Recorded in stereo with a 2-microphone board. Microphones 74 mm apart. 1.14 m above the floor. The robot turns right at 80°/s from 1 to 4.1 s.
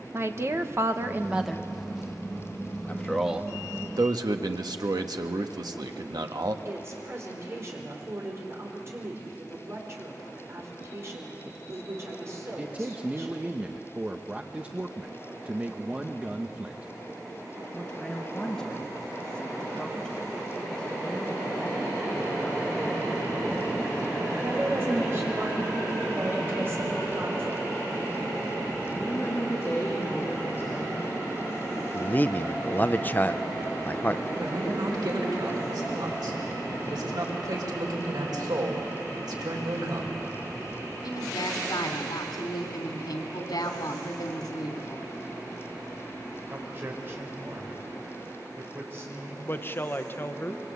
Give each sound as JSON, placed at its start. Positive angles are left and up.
{"t": 0.1, "sound": "a woman speaking", "azimuth_deg": -45, "distance_m": 1.3}
{"t": 2.9, "sound": "a man speaking", "azimuth_deg": 155, "distance_m": 1.5}
{"t": 6.7, "sound": "a woman speaking", "side_deg": -40, "distance_m": 4.5}
{"t": 12.6, "sound": "a man speaking", "side_deg": -20, "distance_m": 0.9}
{"t": 17.7, "sound": "a man speaking", "side_deg": 10, "distance_m": 1.9}
{"t": 24.4, "sound": "a woman speaking", "side_deg": -30, "distance_m": 6.0}
{"t": 28.9, "sound": "a woman speaking", "side_deg": 35, "distance_m": 3.0}
{"t": 31.9, "sound": "a man speaking", "side_deg": 25, "distance_m": 0.7}
{"t": 34.4, "sound": "a man speaking", "side_deg": -85, "distance_m": 5.0}
{"t": 41.0, "sound": "a woman speaking", "side_deg": 80, "distance_m": 3.0}
{"t": 46.5, "sound": "a man speaking", "side_deg": -30, "distance_m": 4.0}
{"t": 49.5, "sound": "a woman speaking", "side_deg": 30, "distance_m": 0.8}